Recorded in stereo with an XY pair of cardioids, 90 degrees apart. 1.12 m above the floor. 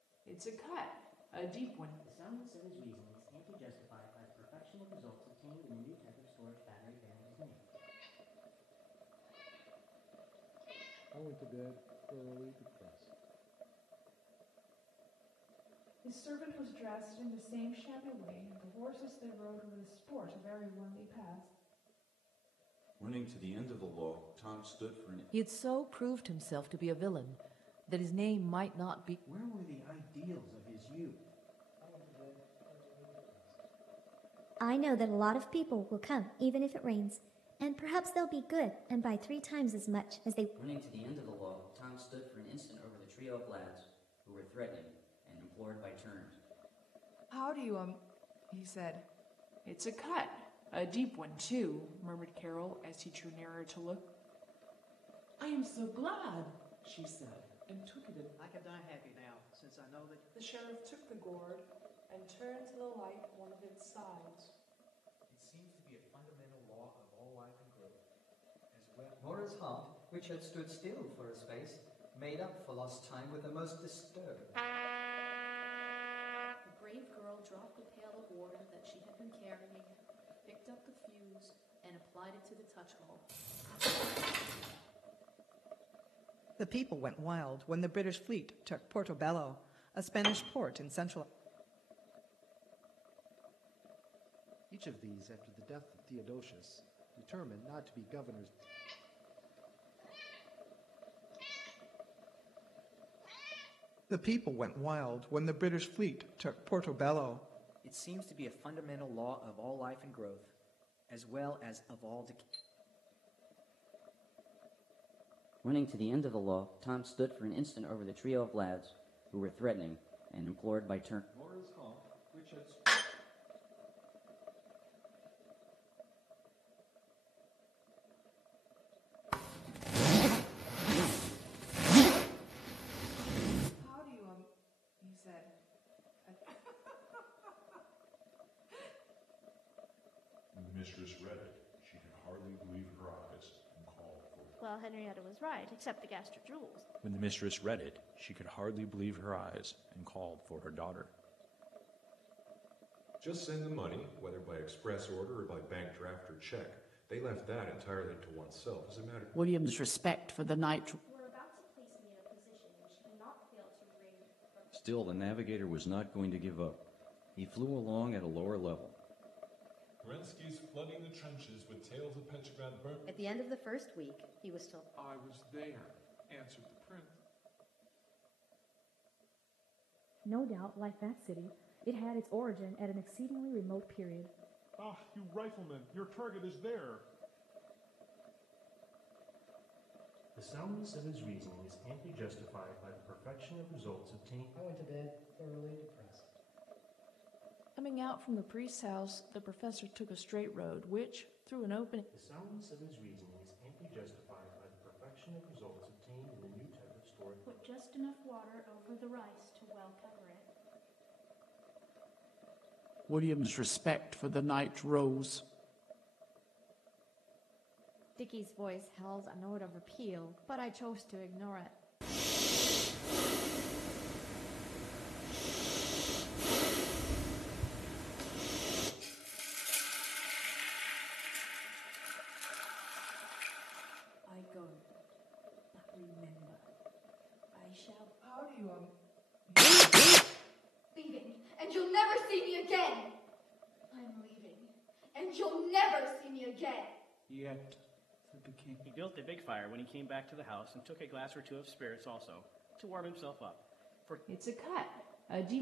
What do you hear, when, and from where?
0.3 s a woman speaking: 35° left, 2.5 m
2.0 s a man speaking: 65° left, 2.5 m
7.7 s a cat meowing: 65° left, 6.5 m
11.1 s a man speaking: 10° left, 1.1 m
16.0 s a woman speaking: 50° left, 5 m
23.0 s a man speaking: 20° right, 4 m
25.3 s a woman speaking: 55° right, 0.6 m
29.3 s a man speaking: 15° left, 1.7 m
31.8 s a man speaking: 65° left, 7.5 m
34.6 s a woman speaking: 40° right, 0.6 m
40.6 s a man speaking: 60° left, 5 m
47.3 s a woman speaking: 45° left, 0.8 m
49.7 s a woman speaking: 5° left, 1.6 m
55.4 s a woman speaking: 65° right, 2.5 m
58.4 s a man speaking: 55° left, 2.5 m
60.4 s a woman speaking: 60° right, 4 m
65.3 s a man speaking: 60° left, 6 m
69.2 s a man speaking: 60° left, 6 m
74.5 s a trumpet: 65° right, 1.0 m
76.7 s a woman speaking: 25° right, 3 m
83.3 s an explosion: 55° right, 4 m
86.6 s a woman speaking: 30° right, 0.7 m
90.2 s a piano: 15° right, 0.7 m
94.7 s a man speaking: 40° right, 1.1 m
98.6 s a cat meowing: 20° left, 1.5 m
104.1 s a woman speaking: 20° right, 0.9 m
107.8 s a man speaking: straight ahead, 1.3 m
112.5 s a chime: 5° left, 0.7 m
115.6 s a man speaking: 10° right, 0.5 m
121.3 s a man speaking: 35° right, 2.5 m
122.9 s a door slam: 10° right, 1.1 m
129.3 s a zipper: 35° right, 1.1 m
133.8 s a woman speaking: 30° left, 3 m
136.4 s a giggle: 25° right, 3 m
140.5 s a man speaking: 70° left, 6.5 m
144.6 s a woman speaking: 40° left, 0.8 m
147.0 s a man speaking: 25° right, 0.7 m
153.2 s a man speaking: 35° right, 3 m
159.3 s a woman speaking: 10° right, 0.6 m
161.1 s a woman speaking: 60° left, 2.5 m
164.7 s a man speaking: 55° left, 0.5 m
170.0 s a man speaking: 35° right, 5 m
173.1 s a woman speaking: straight ahead, 1.7 m
175.0 s a woman speaking: 5° left, 3 m
180.2 s a woman speaking: 50° right, 0.7 m
184.8 s a man speaking: 5° right, 1.1 m
190.4 s a man speaking: 30° right, 4 m
194.6 s a man speaking: 50° left, 6 m
197.8 s a woman speaking: 70° left, 0.7 m
202.1 s a man speaking: 40° right, 4 m
207.5 s a woman speaking: 60° right, 2.5 m
213.1 s a woman speaking: straight ahead, 0.7 m
218.2 s a woman speaking: 5° right, 0.7 m
222.0 s breathing: 10° right, 1.5 m
229.0 s frying: 35° left, 2.5 m
234.3 s a woman speaking: 25° right, 3 m
238.2 s a woman speaking: 40° right, 4.5 m
239.6 s a drill: 15° right, 0.5 m
241.0 s a shout: 50° left, 5.5 m
247.3 s a woman speaking: 5° right, 2.5 m
248.8 s a man speaking: 40° right, 1.2 m
254.3 s a woman speaking: 70° right, 0.9 m